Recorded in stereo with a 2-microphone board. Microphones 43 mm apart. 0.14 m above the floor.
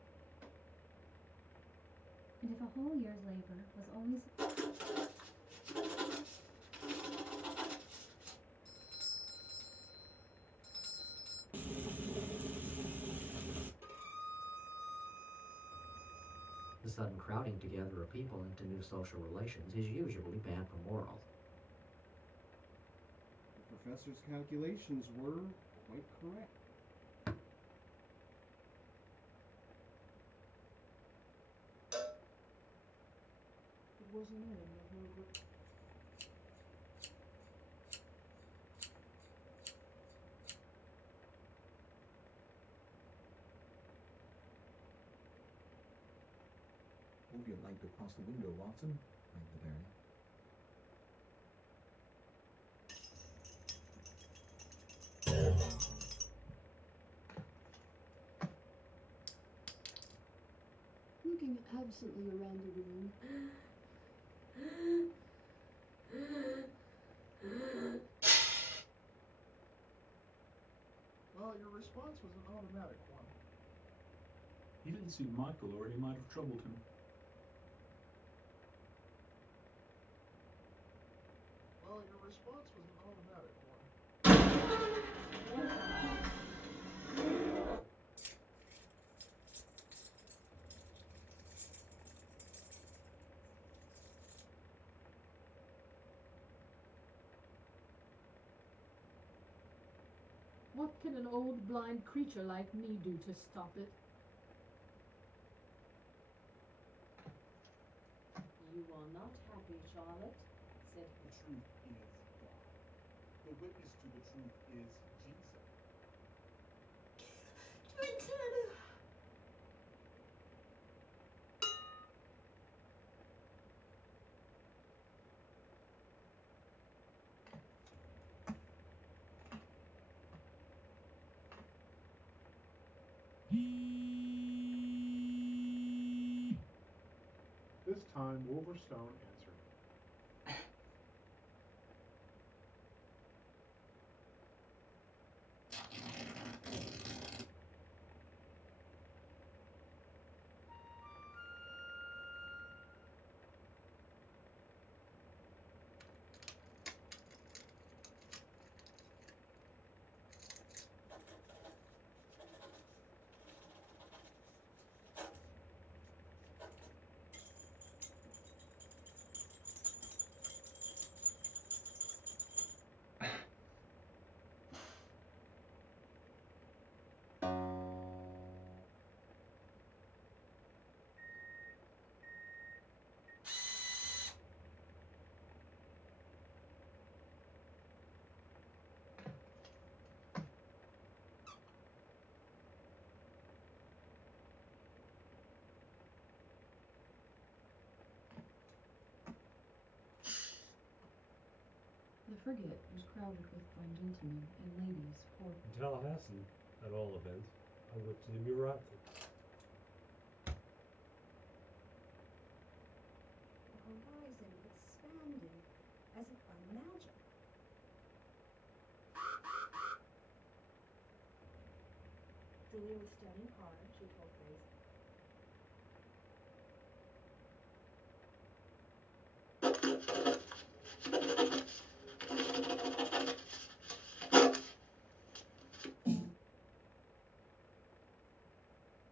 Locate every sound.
0.4 s tapping: 40° right (ahead or behind), 2 m
2.4 s a woman speaking: 50° right (ahead or behind), 2.0 m
4.4 s writing: 25° right (ahead or behind), 1.7 m
8.7 s a doorbell: 15° left (ahead or behind), 1.5 m
11.5 s frying: 45° right (ahead or behind), 0.7 m
13.8 s a violin: 70° right (ahead or behind), 1.3 m
16.8 s a man speaking: 15° left (ahead or behind), 1.0 m
23.6 s a man speaking: 50° right (ahead or behind), 2.0 m
27.3 s tapping: 15° left (ahead or behind), 1.3 m
31.9 s a cowbell: 20° right (ahead or behind), 0.5 m
34.0 s a woman speaking: 30° right (ahead or behind), 1.5 m
35.3 s scissors: 65° right (ahead or behind), 0.9 m
47.3 s a man speaking: 10° right (ahead or behind), 1.6 m
52.9 s keys jangling: centre (ahead or behind), 0.9 m
55.3 s a clunk: 20° right (ahead or behind), 1.9 m
57.3 s footsteps: 80° left, 0.6 m; by 58.6 s 15° left (ahead or behind), 0.7 m
59.3 s a clink: 30° left (ahead or behind), 0.9 m
61.2 s a woman speaking: 20° left (ahead or behind), 1.6 m
63.2 s breathing: 15° right (ahead or behind), 1.4 m
68.2 s breaking glass: 70° right (ahead or behind), 1.6 m
71.3 s a woman speaking: 25° left (ahead or behind), 1.5 m
74.8 s a man speaking: 30° right (ahead or behind), 1.3 m
81.8 s a woman speaking: 15° right (ahead or behind), 1.1 m
84.2 s a door slam: 40° right (ahead or behind), 1.3 m
88.2 s keys jangling: 55° right (ahead or behind), 1.6 m
100.7 s a woman speaking: 30° right (ahead or behind), 2.0 m
107.2 s footsteps: 65° right (ahead or behind), 0.8 m; by 108.5 s 85° right, 1.5 m
108.6 s a woman speaking: 45° right (ahead or behind), 1.9 m
111.2 s a man speaking: 10° left (ahead or behind), 1.2 m
117.2 s a sneeze: 20° left (ahead or behind), 1.1 m
121.6 s dishes clattering: 15° left (ahead or behind), 0.8 m
127.5 s footsteps: 20° left (ahead or behind), 0.9 m; by 131.7 s 80° right, 1.5 m
133.5 s a phone buzzing: 15° right (ahead or behind), 0.7 m
137.8 s a man speaking: 20° right (ahead or behind), 1.4 m
140.2 s breathing: 50° right (ahead or behind), 1.5 m
145.7 s tearing paper: 15° left (ahead or behind), 1.1 m
150.7 s a flute: 5° left (ahead or behind), 0.8 m
156.0 s a crack: 5° right (ahead or behind), 0.8 m
161.1 s writing: 45° right (ahead or behind), 2.5 m
167.3 s keys jangling: 55° right (ahead or behind), 1.6 m
173.2 s breathing: 40° right (ahead or behind), 0.6 m
174.7 s a crack: 10° right (ahead or behind), 0.9 m
177.4 s a guitar: 50° right (ahead or behind), 1.6 m
181.2 s a microwave: 15° right (ahead or behind), 1.3 m
183.4 s a drill: 30° right (ahead or behind), 1.8 m
189.2 s footsteps: 35° right (ahead or behind), 0.8 m; by 190.5 s 30° left (ahead or behind), 0.9 m
191.5 s a squeak: 15° left (ahead or behind), 1.4 m
198.3 s footsteps: 45° right (ahead or behind), 0.6 m; by 201.1 s 60° right (ahead or behind), 1.6 m
200.2 s a hiss: 40° right (ahead or behind), 0.5 m
202.3 s a woman speaking: 35° right (ahead or behind), 1.8 m
205.6 s a man speaking: 25° left (ahead or behind), 1.3 m
209.1 s crumpling: 30° right (ahead or behind), 1.3 m
210.5 s a thud: 55° right (ahead or behind), 0.6 m
213.7 s a woman speaking: 15° right (ahead or behind), 1.4 m
219.2 s an alarm: 35° right (ahead or behind), 1.5 m
222.7 s a woman speaking: 40° right (ahead or behind), 1.9 m
229.6 s writing: 35° left (ahead or behind), 0.6 m
236.1 s a snare drum: 50° right (ahead or behind), 1.7 m